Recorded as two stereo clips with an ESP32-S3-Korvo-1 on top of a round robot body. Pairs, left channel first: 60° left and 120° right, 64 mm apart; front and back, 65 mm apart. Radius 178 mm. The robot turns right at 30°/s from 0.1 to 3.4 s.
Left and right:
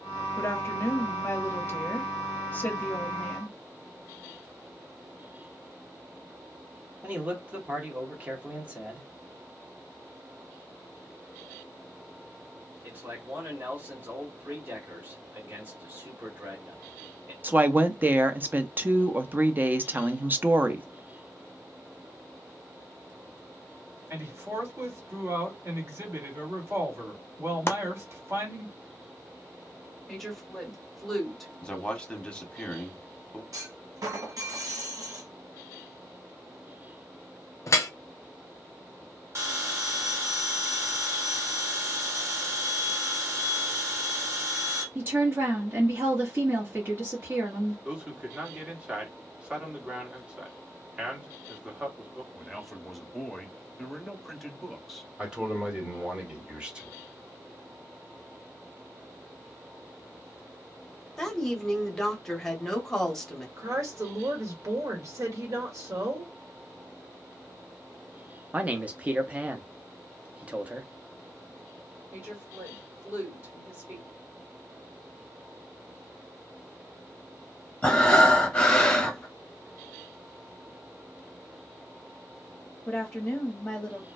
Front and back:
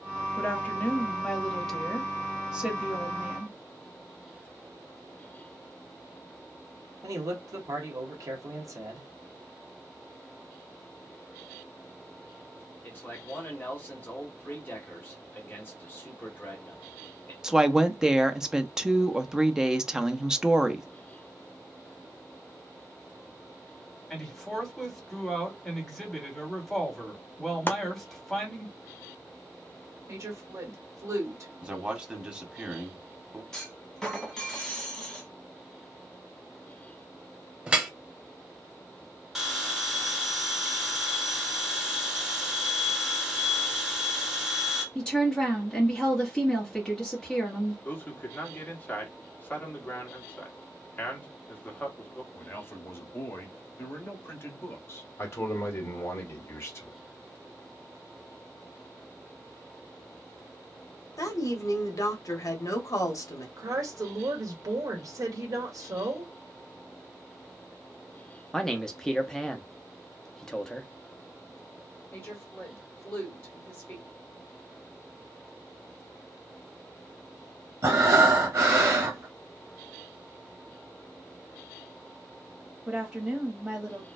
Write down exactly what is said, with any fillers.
"Good afternoon, my little dear," said the old man. And he looked the party over carefully and said, "It's like one of Nelson's old three-deckers against a super dreadnought." So I went there and spent two or three days telling him stories. And he forthwith drew out and exhibited a revolver, while Myers, finding Major Flint flute. As I watched them disappearing, oh. He turned round and beheld a female figure disappear among those who could not get inside, sat on the ground outside. And as the hut was open, when Alfred was a boy, there were no printed books. I told him I didn't want to get used to it. That evening the doctor had no calls to make. "Christ the Lord is born, said he not so?" "My name is Peter Pan," he told her. Major Flint flew to his feet. "Good afternoon, my little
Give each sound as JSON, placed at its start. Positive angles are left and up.
{"t": 0.4, "sound": "a woman speaking", "azimuth_deg": 45, "distance_m": 1.3}
{"t": 7.0, "sound": "a man speaking", "azimuth_deg": 175, "distance_m": 1.4}
{"t": 12.8, "sound": "a man speaking", "azimuth_deg": -60, "distance_m": 2.0}
{"t": 17.4, "sound": "a woman speaking", "azimuth_deg": -110, "distance_m": 0.8}
{"t": 24.1, "sound": "a man speaking", "azimuth_deg": -85, "distance_m": 2.0}
{"t": 27.7, "sound": "chopping", "azimuth_deg": 40, "distance_m": 0.9}
{"t": 30.1, "sound": "a woman speaking", "azimuth_deg": 150, "distance_m": 1.6}
{"t": 31.6, "sound": "a man speaking", "azimuth_deg": 120, "distance_m": 1.5}
{"t": 33.5, "sound": "a clunk", "azimuth_deg": -80, "distance_m": 1.1}
{"t": 37.7, "sound": "dripping", "azimuth_deg": 105, "distance_m": 0.6}
{"t": 39.4, "sound": "a bell", "azimuth_deg": -100, "distance_m": 1.9}
{"t": 45.0, "sound": "a woman speaking", "azimuth_deg": -75, "distance_m": 1.6}
{"t": 47.9, "sound": "a man speaking", "azimuth_deg": -55, "distance_m": 1.6}
{"t": 52.3, "sound": "a man speaking", "azimuth_deg": -30, "distance_m": 1.5}
{"t": 55.2, "sound": "a man speaking", "azimuth_deg": -45, "distance_m": 2.0}
{"t": 61.2, "sound": "a woman speaking", "azimuth_deg": -20, "distance_m": 1.4}
{"t": 63.6, "sound": "a woman speaking", "azimuth_deg": -155, "distance_m": 1.7}
{"t": 68.5, "sound": "a man speaking", "azimuth_deg": -75, "distance_m": 0.8}
{"t": 72.1, "sound": "a woman speaking", "azimuth_deg": -65, "distance_m": 2.5}
{"t": 77.8, "sound": "breathing", "azimuth_deg": 135, "distance_m": 1.1}
{"t": 82.9, "sound": "a woman speaking", "azimuth_deg": 120, "distance_m": 1.2}